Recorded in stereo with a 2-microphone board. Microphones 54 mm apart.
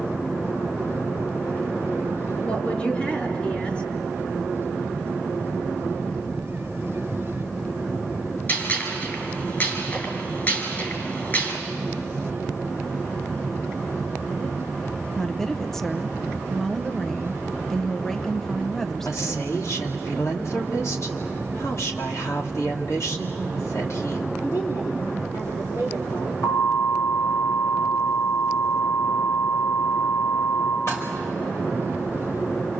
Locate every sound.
2.5 s a woman speaking: 20° left (ahead or behind), 4 m
8.5 s a gunshot: 35° left (ahead or behind), 7 m
15.2 s a woman speaking: 5° left (ahead or behind), 1.0 m
19.1 s a woman speaking: 60° left (ahead or behind), 3 m
24.4 s a woman speaking: 85° left, 4 m
26.4 s an alarm: 70° left (ahead or behind), 7 m
30.9 s dishes clattering: 55° left (ahead or behind), 5 m